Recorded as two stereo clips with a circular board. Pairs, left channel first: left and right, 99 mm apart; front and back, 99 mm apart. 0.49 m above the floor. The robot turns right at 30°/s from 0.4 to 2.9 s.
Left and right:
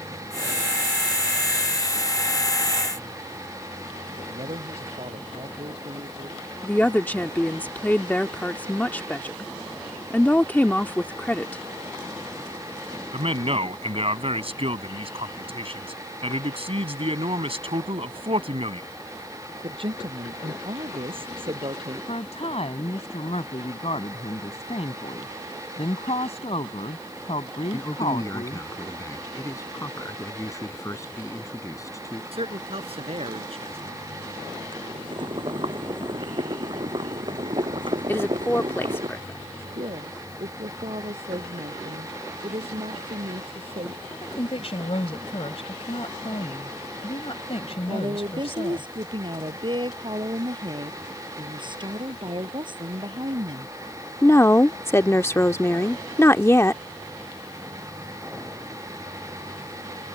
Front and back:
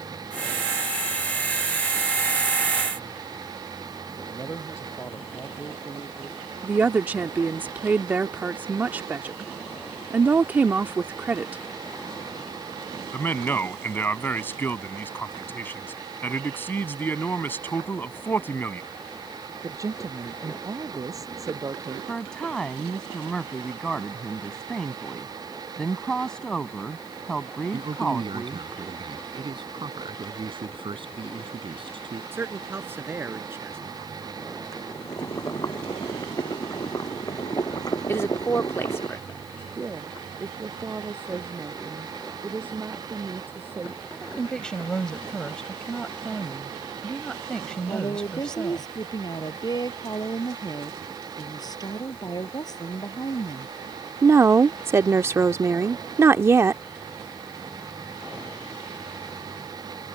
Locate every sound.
4.2 s a man speaking: 65° right
6.6 s a woman speaking: 135° left
13.1 s a man speaking: 70° right
19.6 s a woman speaking: 120° right
22.1 s a woman speaking: 85° left
27.7 s a man speaking: 145° left
32.3 s a man speaking: 110° right
34.7 s boiling: 50° right
38.1 s a woman speaking: 45° left
39.6 s a woman speaking: 105° right
44.1 s a woman speaking: 80° left
47.9 s a woman speaking: 50° right
54.2 s a woman speaking: 135° left